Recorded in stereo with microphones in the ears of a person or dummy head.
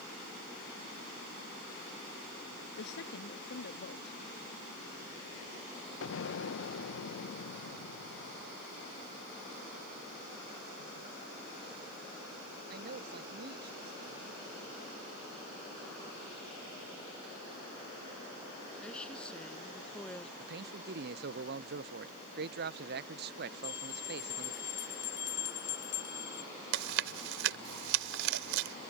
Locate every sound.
2.8 s a woman speaking: 60° left (ahead or behind)
6.0 s an explosion: 65° left (ahead or behind)
12.7 s a man speaking: 55° right (ahead or behind)
18.8 s a woman speaking: 5° left (ahead or behind)
20.4 s a man speaking: 50° right (ahead or behind)
23.6 s a bell: 65° left (ahead or behind)
26.7 s chewing: 75° right (ahead or behind)